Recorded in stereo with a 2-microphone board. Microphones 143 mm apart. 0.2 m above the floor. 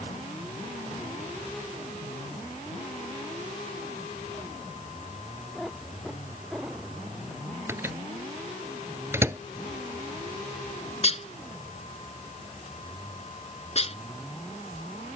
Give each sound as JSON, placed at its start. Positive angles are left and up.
{"t": 5.5, "sound": "a cat meowing", "side_deg": 0}
{"t": 7.7, "sound": "a microwave", "side_deg": -15}
{"t": 11.0, "sound": "dishes clattering", "side_deg": 50}